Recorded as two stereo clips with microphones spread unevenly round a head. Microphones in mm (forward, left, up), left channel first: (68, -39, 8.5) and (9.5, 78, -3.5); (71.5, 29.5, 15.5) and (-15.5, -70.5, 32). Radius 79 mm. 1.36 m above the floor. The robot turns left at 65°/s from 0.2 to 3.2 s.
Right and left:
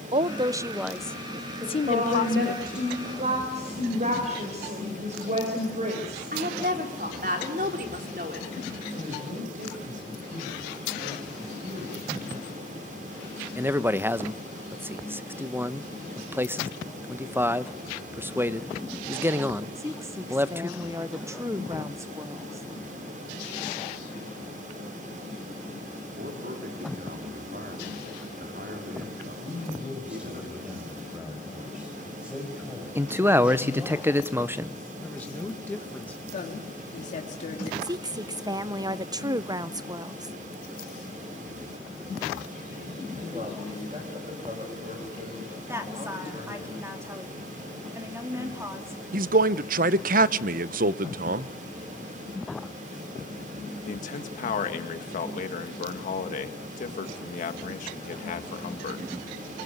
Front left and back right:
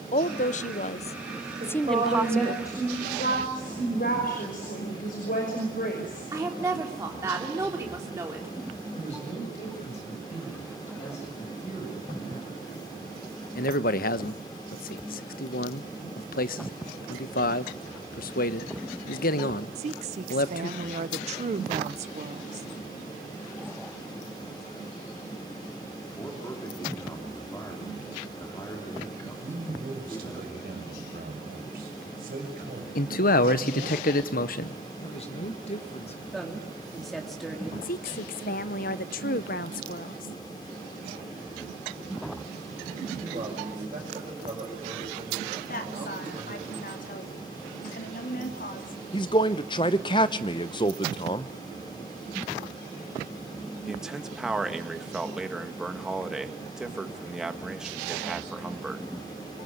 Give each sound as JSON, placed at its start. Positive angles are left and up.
{"t": 0.1, "sound": "a woman speaking", "azimuth_deg": 80, "distance_m": 1.0}
{"t": 1.6, "sound": "a woman speaking", "azimuth_deg": -170, "distance_m": 5.5}
{"t": 6.3, "sound": "a woman speaking", "azimuth_deg": 155, "distance_m": 3.0}
{"t": 8.9, "sound": "a man speaking", "azimuth_deg": 100, "distance_m": 9.5}
{"t": 13.6, "sound": "a man speaking", "azimuth_deg": 40, "distance_m": 0.9}
{"t": 19.8, "sound": "a woman speaking", "azimuth_deg": -175, "distance_m": 0.8}
{"t": 26.1, "sound": "a man speaking", "azimuth_deg": 125, "distance_m": 3.0}
{"t": 29.4, "sound": "a man speaking", "azimuth_deg": -160, "distance_m": 6.0}
{"t": 33.0, "sound": "a man speaking", "azimuth_deg": 45, "distance_m": 0.7}
{"t": 35.0, "sound": "a man speaking", "azimuth_deg": 15, "distance_m": 2.0}
{"t": 36.3, "sound": "a woman speaking", "azimuth_deg": -40, "distance_m": 2.5}
{"t": 37.8, "sound": "a woman speaking", "azimuth_deg": 55, "distance_m": 0.8}
{"t": 43.1, "sound": "a man speaking", "azimuth_deg": 175, "distance_m": 8.5}
{"t": 45.7, "sound": "a woman speaking", "azimuth_deg": 45, "distance_m": 3.5}
{"t": 49.1, "sound": "a man speaking", "azimuth_deg": 115, "distance_m": 0.6}
{"t": 53.9, "sound": "a man speaking", "azimuth_deg": -45, "distance_m": 2.0}